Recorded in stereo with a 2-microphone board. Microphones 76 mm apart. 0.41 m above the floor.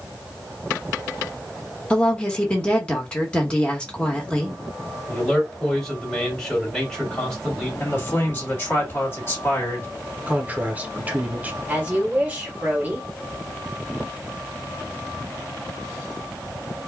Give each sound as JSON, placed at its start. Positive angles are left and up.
{"t": 1.9, "sound": "a woman speaking", "side_deg": 15, "distance_m": 1.2}
{"t": 5.1, "sound": "a man speaking", "side_deg": 5, "distance_m": 2.5}
{"t": 7.8, "sound": "a man speaking", "side_deg": 30, "distance_m": 2.5}
{"t": 10.3, "sound": "a man speaking", "side_deg": -20, "distance_m": 0.8}
{"t": 11.7, "sound": "a woman speaking", "side_deg": -20, "distance_m": 2.0}